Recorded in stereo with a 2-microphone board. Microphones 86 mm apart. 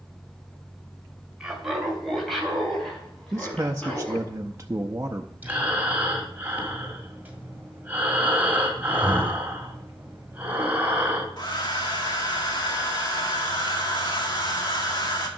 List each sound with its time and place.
1.4 s laughter: 10° right (ahead or behind), 3 m; by 4.2 s 10° left (ahead or behind), 6 m
3.3 s a man speaking: 35° right (ahead or behind), 0.5 m
5.4 s breathing: 20° right (ahead or behind), 1.9 m
11.4 s a hair dryer: 60° left (ahead or behind), 1.7 m